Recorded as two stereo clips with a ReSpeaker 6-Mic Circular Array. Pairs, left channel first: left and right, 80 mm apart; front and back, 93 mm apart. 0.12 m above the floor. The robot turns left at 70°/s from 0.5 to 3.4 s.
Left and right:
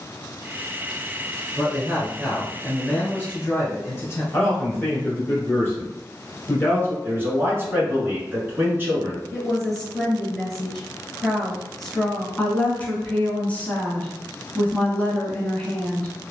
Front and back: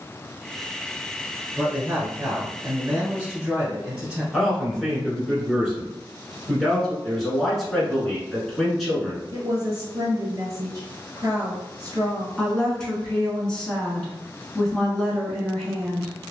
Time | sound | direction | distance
1.6 | a man speaking | 130° right | 1.8 m
4.3 | a man speaking | 85° left | 1.6 m
7.0 | a man speaking | 80° right | 1.5 m
9.3 | a woman speaking | 165° right | 1.6 m
12.4 | a woman speaking | 65° left | 1.2 m